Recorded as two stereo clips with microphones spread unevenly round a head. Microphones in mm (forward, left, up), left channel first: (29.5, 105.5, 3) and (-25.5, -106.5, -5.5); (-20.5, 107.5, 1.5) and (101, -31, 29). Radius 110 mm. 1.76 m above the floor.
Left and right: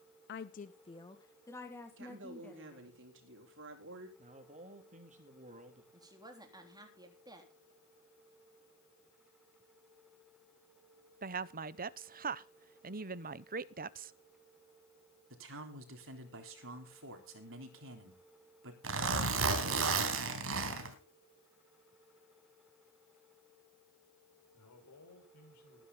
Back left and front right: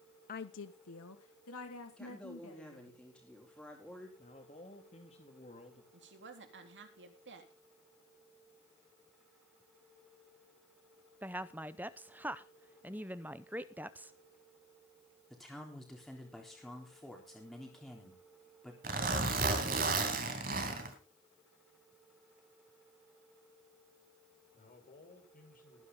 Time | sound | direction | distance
0.3 | a woman speaking | 90° left | 0.6 m
2.0 | a woman speaking | 140° right | 4 m
4.2 | a man speaking | 165° right | 3 m
5.9 | a woman speaking | 30° right | 3.5 m
11.2 | a woman speaking | 110° right | 0.6 m
15.3 | a man speaking | 140° right | 3.5 m
18.8 | a zipper | 85° right | 3 m
24.5 | a man speaking | 85° left | 5.5 m